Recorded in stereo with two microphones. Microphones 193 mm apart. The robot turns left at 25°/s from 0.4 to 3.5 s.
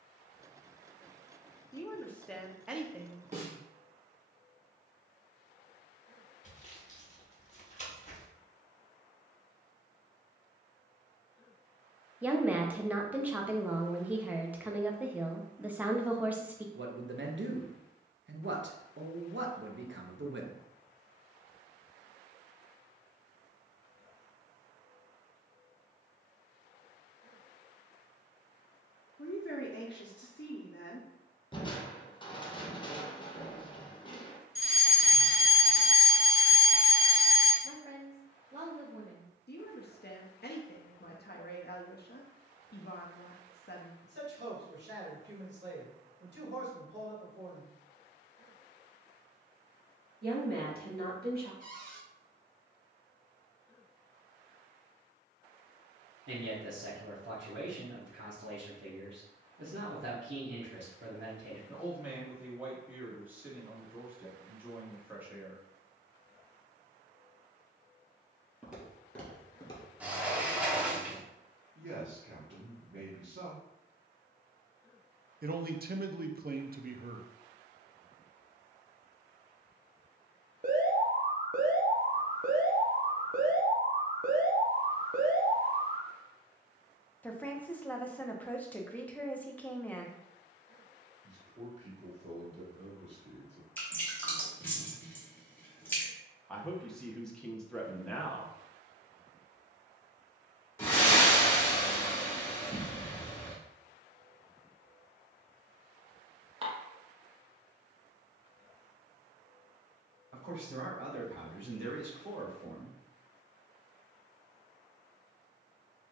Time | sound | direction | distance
1.7 | a woman speaking | 20° left | 0.7 m
3.3 | a snare drum | 35° right (ahead or behind) | 1.3 m
6.4 | sawing | 40° left (ahead or behind) | 1.0 m
12.2 | a woman speaking | 10° right (ahead or behind) | 0.5 m
16.8 | a man speaking | 70° right (ahead or behind) | 0.7 m
29.2 | a woman speaking | 70° left (ahead or behind) | 0.8 m
31.5 | crushing | 25° left (ahead or behind) | 0.7 m
34.5 | a fire alarm | 35° left (ahead or behind) | 1.1 m
37.6 | a woman speaking | 35° right (ahead or behind) | 1.6 m
39.5 | a woman speaking | 60° left (ahead or behind) | 0.6 m
44.0 | a man speaking | 65° right (ahead or behind) | 2.0 m
50.2 | a woman speaking | 55° right (ahead or behind) | 1.6 m
51.6 | a cupboard door | 45° right (ahead or behind) | 1.7 m
56.3 | a man speaking | 80° right | 1.2 m
61.7 | a man speaking | 10° right (ahead or behind) | 1.6 m
68.6 | footsteps | 5° right (ahead or behind) | 1.8 m
70.0 | a sliding door | 5° right (ahead or behind) | 0.8 m
71.8 | a man speaking | 75° right (ahead or behind) | 1.3 m
75.4 | a man speaking | 50° right (ahead or behind) | 0.5 m
80.6 | an alarm | 45° right (ahead or behind) | 0.8 m
87.2 | a woman speaking | 10° left (ahead or behind) | 0.7 m
91.2 | a man speaking | 35° right (ahead or behind) | 2 m
93.8 | dripping | 10° left (ahead or behind) | 1.1 m
96.5 | a man speaking | 5° left (ahead or behind) | 0.6 m
100.8 | breathing | 10° left (ahead or behind) | 1.4 m
106.6 | dishes clattering | 30° right (ahead or behind) | 1.0 m
110.3 | a man speaking | 75° right (ahead or behind) | 2 m